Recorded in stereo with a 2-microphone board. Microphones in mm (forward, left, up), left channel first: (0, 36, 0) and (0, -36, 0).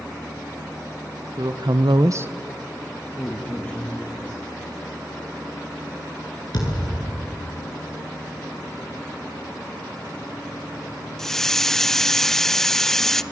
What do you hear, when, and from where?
1.4 s a woman speaking: 65° right (ahead or behind), 1.2 m; by 4.4 s 20° left (ahead or behind), 4 m
6.5 s a thud: 65° left (ahead or behind), 9.5 m
11.2 s a hiss: 5° left (ahead or behind), 0.5 m